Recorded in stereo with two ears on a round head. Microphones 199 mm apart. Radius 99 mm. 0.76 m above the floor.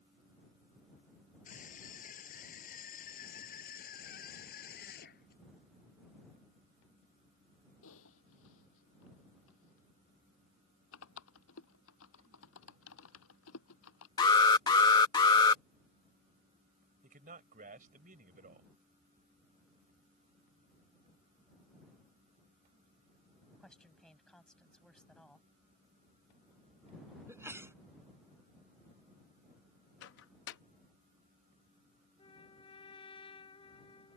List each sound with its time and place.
1.5 s a scream: 40° left (ahead or behind); by 5.4 s 45° left (ahead or behind)
7.8 s typing on a keyboard: 70° left (ahead or behind)
14.2 s an alarm: 20° left (ahead or behind)
17.0 s a man speaking: 40° right (ahead or behind)
23.6 s a woman speaking: 5° left (ahead or behind)
27.3 s a sneeze: 10° right (ahead or behind)
30.0 s a microwave: 55° left (ahead or behind)
32.2 s a trumpet: 25° left (ahead or behind)